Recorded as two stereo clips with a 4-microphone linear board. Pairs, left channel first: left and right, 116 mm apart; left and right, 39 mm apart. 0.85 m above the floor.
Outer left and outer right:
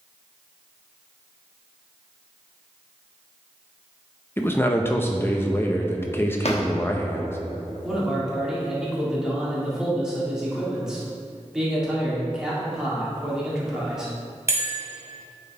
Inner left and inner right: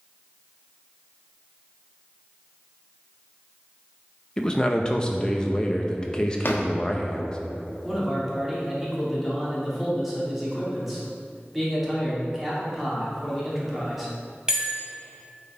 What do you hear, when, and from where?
4.4 s a man speaking: 20° left (ahead or behind), 0.7 m
6.4 s a drawer: 60° left (ahead or behind), 0.8 m
7.8 s a man speaking: 5° right (ahead or behind), 2 m
14.5 s a bell: 20° right (ahead or behind), 1.7 m